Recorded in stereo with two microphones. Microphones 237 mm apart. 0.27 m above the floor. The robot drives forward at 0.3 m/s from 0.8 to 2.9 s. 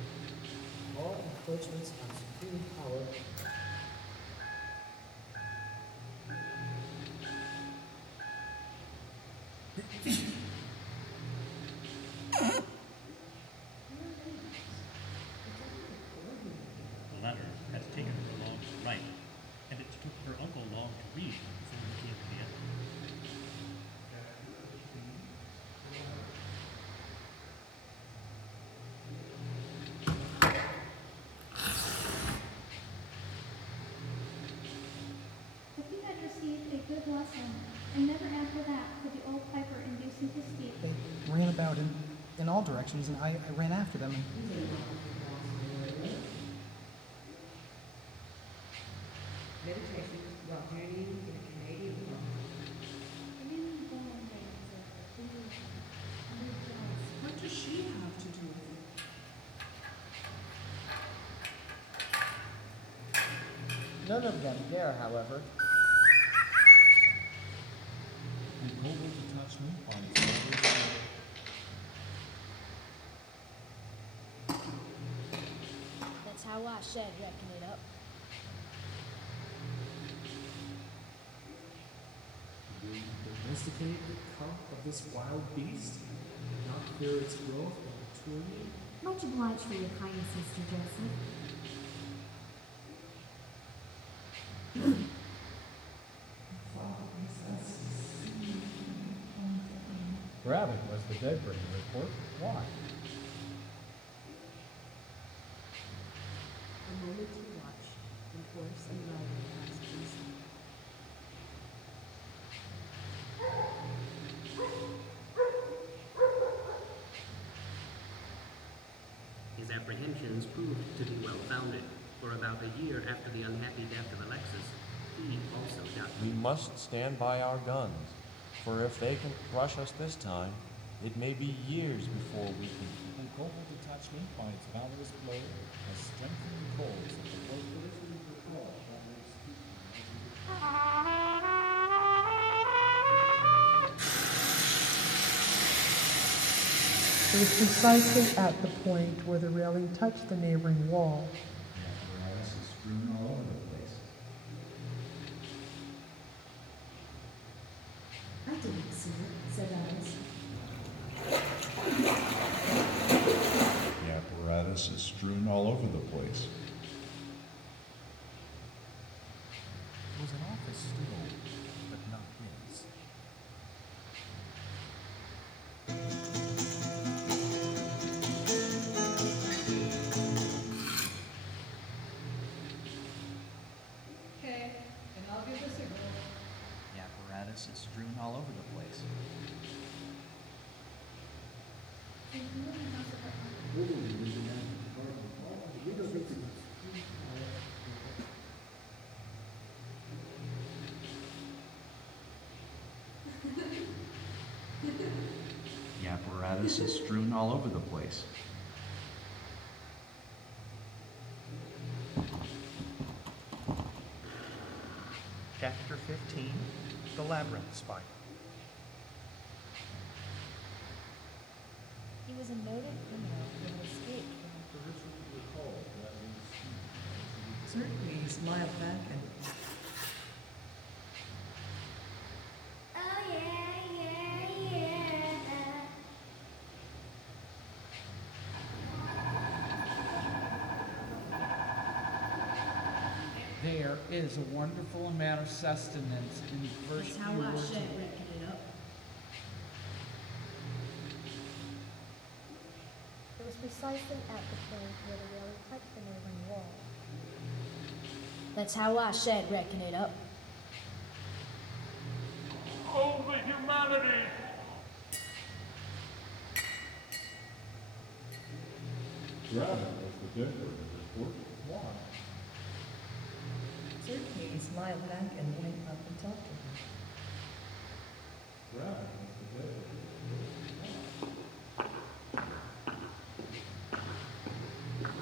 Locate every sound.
0.9 s a man speaking: 15° left (ahead or behind), 6 m
3.4 s a chime: 75° left (ahead or behind), 6.5 m
9.8 s a sneeze: 45° right (ahead or behind), 4.5 m
12.3 s a cupboard door: 40° right (ahead or behind), 0.6 m
13.9 s a woman speaking: 30° left (ahead or behind), 6.5 m
17.1 s a man speaking: 40° left (ahead or behind), 1.5 m
24.1 s a man speaking: 75° left (ahead or behind), 7.5 m
30.1 s a sliding door: 70° left (ahead or behind), 2 m
35.8 s a woman speaking: 30° right (ahead or behind), 2 m
40.8 s a man speaking: 20° right (ahead or behind), 1.2 m
44.3 s a woman speaking: 40° left (ahead or behind), 8.5 m
49.6 s a woman speaking: 40° right (ahead or behind), 3.5 m
53.4 s a woman speaking: 30° left (ahead or behind), 5 m
57.2 s a woman speaking: 65° left (ahead or behind), 4 m
59.0 s scissors: 45° left (ahead or behind), 2.0 m
64.0 s a man speaking: 20° left (ahead or behind), 1.3 m
65.6 s a bird: 15° left (ahead or behind), 0.7 m
68.5 s a man speaking: 50° right (ahead or behind), 2 m
69.9 s a door slam: 5° left (ahead or behind), 4 m
74.5 s a clap: 10° right (ahead or behind), 6 m
76.2 s a woman speaking: 20° right (ahead or behind), 0.9 m
82.7 s a man speaking: 35° right (ahead or behind), 5 m
89.0 s a woman speaking: 10° right (ahead or behind), 2.5 m
94.8 s a whoosh: 10° left (ahead or behind), 0.7 m
96.5 s a woman speaking: 35° right (ahead or behind), 6 m
100.4 s a man speaking: 15° right (ahead or behind), 1.3 m
106.9 s a woman speaking: 10° left (ahead or behind), 3.5 m
113.4 s a dog barking: 70° left (ahead or behind), 4 m
119.6 s a man speaking: 65° right (ahead or behind), 2.5 m
126.2 s a man speaking: 20° left (ahead or behind), 1.0 m
133.1 s a man speaking: 35° right (ahead or behind), 1.4 m
137.7 s a man speaking: 85° left, 9 m
140.5 s a trumpet: 25° right (ahead or behind), 0.5 m
144.0 s frying: 55° right (ahead or behind), 3 m
147.3 s a woman speaking: 15° right (ahead or behind), 1.1 m
151.7 s a man speaking: 65° right (ahead or behind), 4 m
158.5 s a woman speaking: 40° left (ahead or behind), 5 m
160.5 s a splash: 25° left (ahead or behind), 3.5 m
164.0 s a man speaking: 30° left (ahead or behind), 1.5 m
170.1 s a man speaking: 20° left (ahead or behind), 1.2 m
175.9 s a guitar: 50° left (ahead or behind), 7 m
180.7 s cutlery clinking: 70° left (ahead or behind), 1.8 m
184.4 s a woman speaking: 40° left (ahead or behind), 6 m
186.9 s a man speaking: centre (ahead or behind), 1.4 m
192.3 s a woman speaking: 5° right (ahead or behind), 5 m
193.7 s a man speaking: 55° right (ahead or behind), 4.5 m
195.4 s a man speaking: 50° left (ahead or behind), 3.5 m
198.2 s a snare drum: 45° left (ahead or behind), 2 m
203.2 s a giggle: 65° left (ahead or behind), 6.5 m
206.0 s a man speaking: 5° right (ahead or behind), 1.9 m
212.2 s a rattle: 25° right (ahead or behind), 0.7 m
214.2 s an explosion: 65° right (ahead or behind), 3.5 m
215.6 s a man speaking: centre (ahead or behind), 1.4 m
222.3 s a woman speaking: 20° right (ahead or behind), 0.9 m
224.7 s a man speaking: 10° left (ahead or behind), 4 m
227.7 s a woman speaking: 50° right (ahead or behind), 1.7 m
229.4 s tearing paper: 50° left (ahead or behind), 8.5 m
232.9 s singing: 35° right (ahead or behind), 5.5 m
238.5 s tapping: 75° left (ahead or behind), 7 m
243.6 s a woman speaking: 40° left (ahead or behind), 1.3 m
247.0 s a woman speaking: 65° left (ahead or behind), 3.5 m
253.4 s a woman speaking: 15° right (ahead or behind), 1.3 m
258.6 s a woman speaking: 15° left (ahead or behind), 1.1 m
262.5 s a shout: 25° right (ahead or behind), 1.7 m
265.1 s tapping: 75° left (ahead or behind), 7 m
269.5 s a man speaking: 30° left (ahead or behind), 4 m
274.0 s a woman speaking: 5° right (ahead or behind), 4 m
278.7 s a man speaking: 80° left, 9 m
281.2 s footsteps: 20° right (ahead or behind), 4.5 m; by 285.1 s 45° right (ahead or behind), 7 m